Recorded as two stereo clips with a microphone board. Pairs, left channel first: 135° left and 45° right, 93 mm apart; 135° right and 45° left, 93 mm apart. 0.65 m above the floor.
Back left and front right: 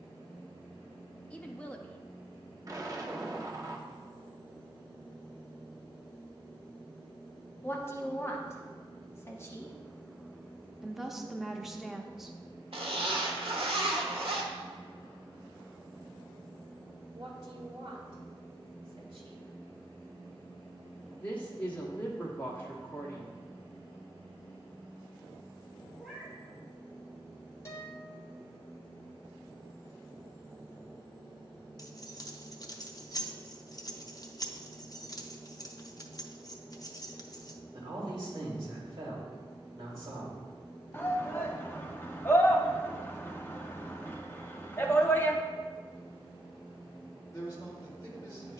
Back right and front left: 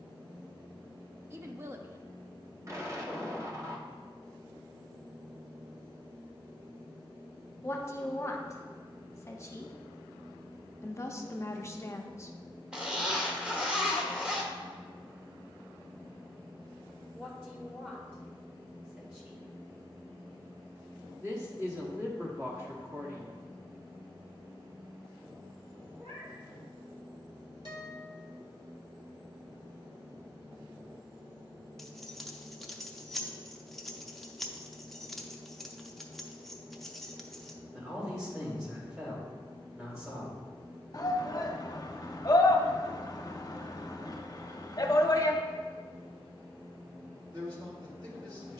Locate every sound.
1.3 s a woman speaking: 70° left, 0.5 m
2.7 s an explosion: 5° right, 0.8 m
7.6 s a woman speaking: 175° right, 0.9 m
10.8 s a woman speaking: 125° right, 0.6 m
12.7 s a zipper: 35° right, 1.0 m
17.1 s a woman speaking: 25° right, 1.4 m
21.2 s a man speaking: 75° left, 1.4 m
26.0 s a cat meowing: 40° left, 2.5 m
27.6 s a guitar: 80° left, 1.4 m
31.8 s keys jangling: 140° left, 0.5 m
37.7 s a man speaking: 15° right, 1.9 m
40.9 s a shout: 165° right, 0.8 m
47.3 s a man speaking: 85° left, 2 m